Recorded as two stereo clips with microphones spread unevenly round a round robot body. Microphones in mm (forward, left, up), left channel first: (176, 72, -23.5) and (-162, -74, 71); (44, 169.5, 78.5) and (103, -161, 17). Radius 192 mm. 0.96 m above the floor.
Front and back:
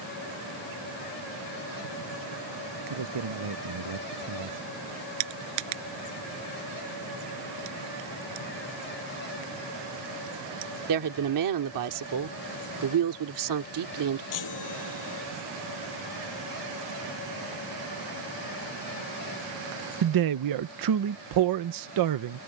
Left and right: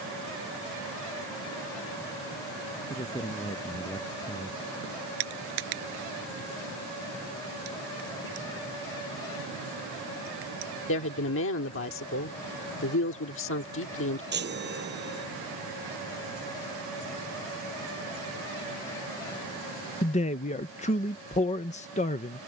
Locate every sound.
2.9 s a man speaking: straight behind
5.2 s crushing: 110° right
10.9 s a woman speaking: 160° left
14.3 s a chime: 20° right
20.0 s a man speaking: 175° left